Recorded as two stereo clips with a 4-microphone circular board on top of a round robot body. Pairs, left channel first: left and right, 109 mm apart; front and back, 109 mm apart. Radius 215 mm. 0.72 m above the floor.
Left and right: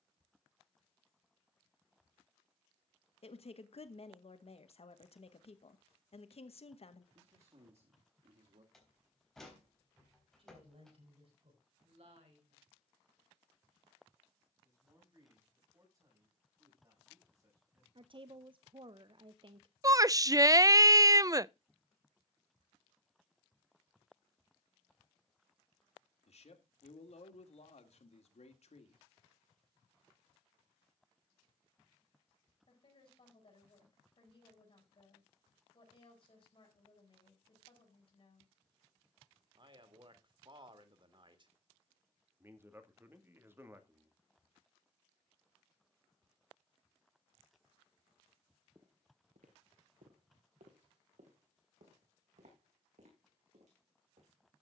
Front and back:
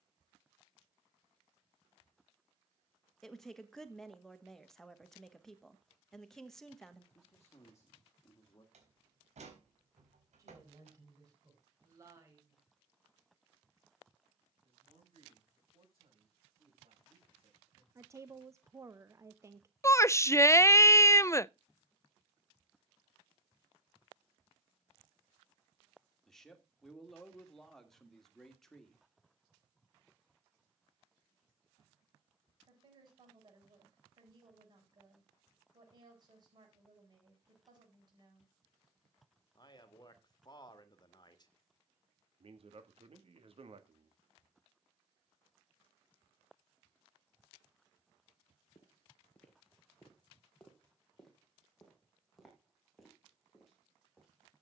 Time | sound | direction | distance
3.2 | a woman speaking | 85° left | 1.9 m
7.2 | a man speaking | 60° right | 2 m
8.7 | a door slam | 175° left | 4 m
10.4 | a man speaking | 120° right | 9 m
11.8 | a woman speaking | 115° right | 5.5 m
14.6 | a man speaking | 145° right | 6.5 m
17.9 | a woman speaking | 120° right | 0.9 m
19.8 | a shout | 50° right | 0.5 m
26.3 | a man speaking | 85° left | 2.5 m
32.7 | a woman speaking | 130° left | 7 m
39.5 | a man speaking | 50° right | 2 m
42.4 | a man speaking | 155° right | 2 m
48.8 | footsteps | 30° right | 0.7 m